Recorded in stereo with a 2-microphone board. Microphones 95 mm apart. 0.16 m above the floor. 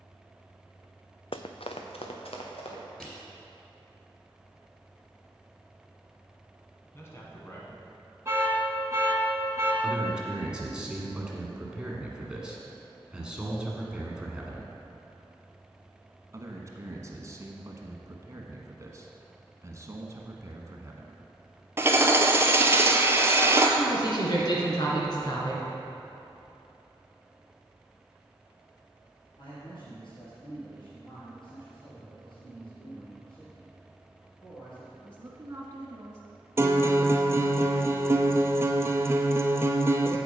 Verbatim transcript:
Just after breakfast. Other experiences seem but to have prepared me for this, and souls are prepared for heaven. Other experiences seem but to have prepared me for this, and souls are prepared for heaven. Conversations are a different topic. This topic. I have mentioned this testimony of issue nine of Central Cellular Tuscany's Greenwich recipient. For as he was looking off to the north.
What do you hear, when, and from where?
1.3 s running footsteps: 70° left (ahead or behind), 0.6 m; by 2.8 s 85° left, 2.5 m
3.0 s crushing: 10° left (ahead or behind), 2.5 m
6.9 s a man speaking: 25° left (ahead or behind), 1.8 m
8.2 s an alarm: 30° right (ahead or behind), 1.4 m
9.8 s a man speaking: 10° right (ahead or behind), 1.8 m
16.3 s a man speaking: 35° right (ahead or behind), 1.2 m
21.8 s hammering: 25° right (ahead or behind), 0.8 m
23.8 s a man speaking: 50° left (ahead or behind), 2.5 m
29.4 s a man speaking: 55° left (ahead or behind), 3.5 m
35.0 s a woman speaking: 30° right (ahead or behind), 1.6 m
36.6 s a guitar: 25° right (ahead or behind), 0.8 m